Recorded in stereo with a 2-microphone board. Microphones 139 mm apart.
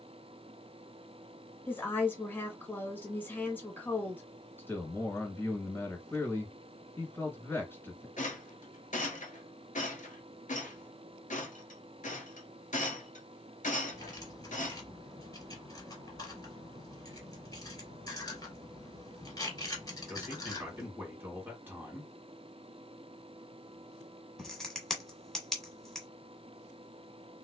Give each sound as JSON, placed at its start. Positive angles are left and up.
{"t": 1.7, "sound": "a woman speaking", "side_deg": 15, "distance_m": 1.4}
{"t": 4.6, "sound": "a man speaking", "side_deg": 20, "distance_m": 1.3}
{"t": 8.2, "sound": "a rattle", "side_deg": 75, "distance_m": 1.1}
{"t": 13.9, "sound": "cutlery clinking", "side_deg": 30, "distance_m": 2.0}
{"t": 20.1, "sound": "a man speaking", "side_deg": -15, "distance_m": 1.8}
{"t": 24.4, "sound": "a crack", "side_deg": 0, "distance_m": 1.5}